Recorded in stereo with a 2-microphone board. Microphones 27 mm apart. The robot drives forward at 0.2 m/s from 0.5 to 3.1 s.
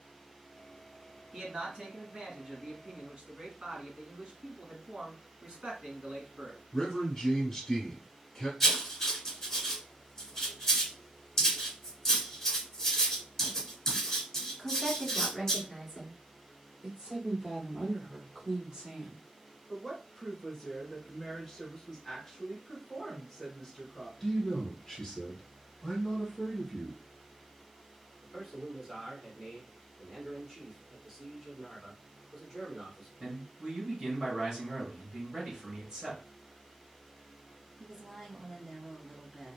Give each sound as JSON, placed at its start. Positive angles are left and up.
{"t": 1.3, "sound": "a man speaking", "side_deg": -35, "distance_m": 1.9}
{"t": 6.7, "sound": "a man speaking", "side_deg": 10, "distance_m": 1.1}
{"t": 8.6, "sound": "writing", "side_deg": 10, "distance_m": 2.0}
{"t": 14.6, "sound": "a woman speaking", "side_deg": -15, "distance_m": 1.8}
{"t": 16.8, "sound": "a woman speaking", "side_deg": -30, "distance_m": 1.8}
{"t": 19.7, "sound": "a woman speaking", "side_deg": 5, "distance_m": 1.5}
{"t": 24.2, "sound": "a man speaking", "side_deg": 5, "distance_m": 2.0}
{"t": 28.2, "sound": "a man speaking", "side_deg": -25, "distance_m": 1.9}
{"t": 33.2, "sound": "a man speaking", "side_deg": -25, "distance_m": 1.7}
{"t": 37.8, "sound": "a woman speaking", "side_deg": -15, "distance_m": 1.1}